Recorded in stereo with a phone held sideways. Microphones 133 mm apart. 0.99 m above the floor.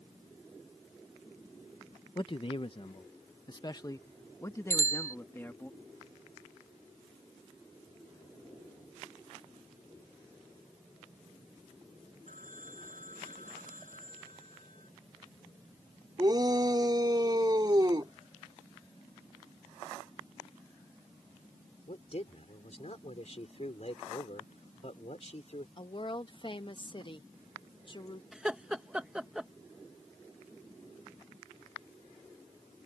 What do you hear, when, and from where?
2.1 s a man speaking: 35° left (ahead or behind); by 5.7 s 15° left (ahead or behind)
4.7 s a bicycle bell: 70° right (ahead or behind)
12.3 s a phone ringing: 80° right
16.2 s a shout: 30° right (ahead or behind)
21.9 s a man speaking: 55° left (ahead or behind)
25.8 s a woman speaking: 40° left (ahead or behind)
28.3 s laughter: 10° right (ahead or behind)